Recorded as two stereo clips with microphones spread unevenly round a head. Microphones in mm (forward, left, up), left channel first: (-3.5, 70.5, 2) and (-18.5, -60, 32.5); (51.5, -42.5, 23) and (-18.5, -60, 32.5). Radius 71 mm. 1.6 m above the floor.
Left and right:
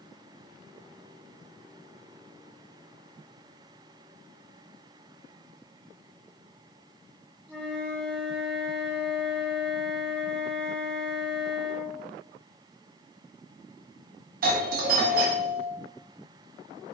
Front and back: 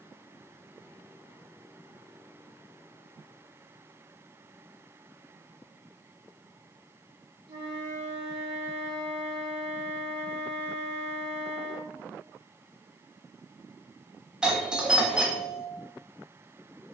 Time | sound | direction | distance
7.5 | a flute | 175° left | 1.1 m
14.4 | a doorbell | 85° right | 0.9 m